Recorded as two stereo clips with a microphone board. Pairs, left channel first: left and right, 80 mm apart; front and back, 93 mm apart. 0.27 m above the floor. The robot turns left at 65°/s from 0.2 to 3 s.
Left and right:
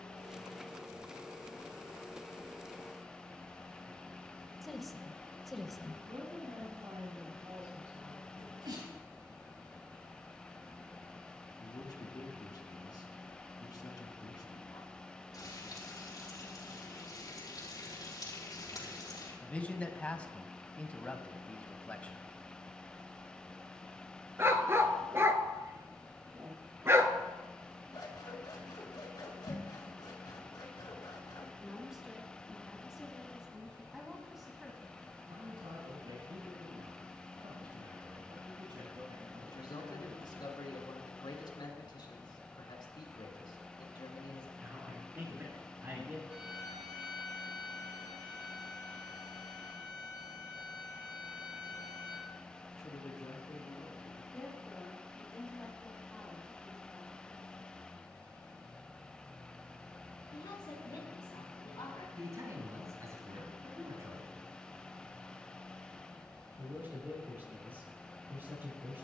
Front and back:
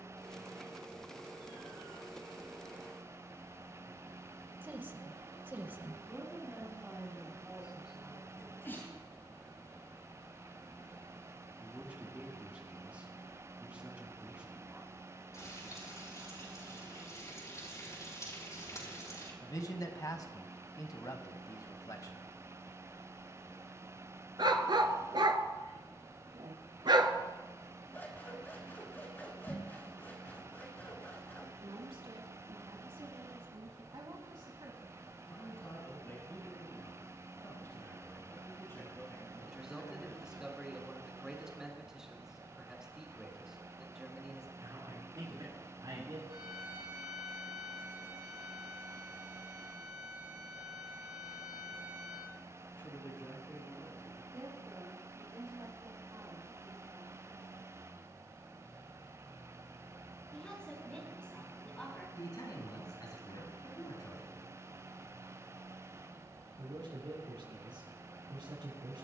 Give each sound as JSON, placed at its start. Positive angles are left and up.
{"t": 4.6, "sound": "a woman speaking", "azimuth_deg": 180, "distance_m": 1.1}
{"t": 6.0, "sound": "a woman speaking", "azimuth_deg": -105, "distance_m": 2.5}
{"t": 8.4, "sound": "a sneeze", "azimuth_deg": -65, "distance_m": 8.0}
{"t": 11.6, "sound": "a man speaking", "azimuth_deg": 105, "distance_m": 2.0}
{"t": 15.3, "sound": "frying", "azimuth_deg": 50, "distance_m": 5.0}
{"t": 19.4, "sound": "a man speaking", "azimuth_deg": 25, "distance_m": 1.4}
{"t": 24.4, "sound": "a dog barking", "azimuth_deg": -145, "distance_m": 1.1}
{"t": 27.9, "sound": "scissors", "azimuth_deg": 65, "distance_m": 2.5}
{"t": 31.6, "sound": "a woman speaking", "azimuth_deg": -175, "distance_m": 3.5}
{"t": 33.9, "sound": "a woman speaking", "azimuth_deg": -175, "distance_m": 1.6}
{"t": 35.3, "sound": "a man speaking", "azimuth_deg": -65, "distance_m": 7.5}
{"t": 39.5, "sound": "a man speaking", "azimuth_deg": 95, "distance_m": 3.0}
{"t": 44.6, "sound": "a man speaking", "azimuth_deg": -145, "distance_m": 3.5}
{"t": 46.3, "sound": "a violin", "azimuth_deg": -165, "distance_m": 7.5}
{"t": 52.8, "sound": "a man speaking", "azimuth_deg": 60, "distance_m": 2.5}
{"t": 54.3, "sound": "a woman speaking", "azimuth_deg": 170, "distance_m": 2.0}
{"t": 60.3, "sound": "a woman speaking", "azimuth_deg": 75, "distance_m": 3.0}
{"t": 62.2, "sound": "a man speaking", "azimuth_deg": -40, "distance_m": 5.5}
{"t": 66.6, "sound": "a man speaking", "azimuth_deg": -155, "distance_m": 8.0}